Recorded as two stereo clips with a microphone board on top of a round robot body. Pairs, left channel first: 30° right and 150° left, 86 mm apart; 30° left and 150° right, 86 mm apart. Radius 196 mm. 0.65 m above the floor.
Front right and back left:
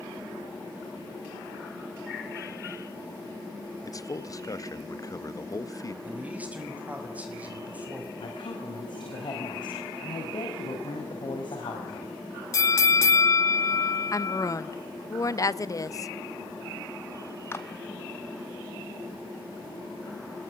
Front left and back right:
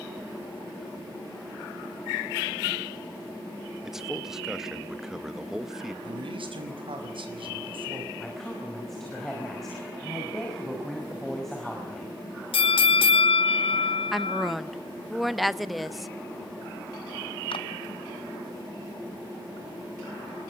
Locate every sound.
3.8 s a man speaking: 65° right, 1.4 m
6.0 s a man speaking: 135° right, 6.5 m
8.2 s a woman speaking: 55° right, 6 m
12.5 s a bell: 20° left, 0.7 m
14.1 s a woman speaking: 60° right, 1.2 m
17.5 s a clap: 30° left, 2 m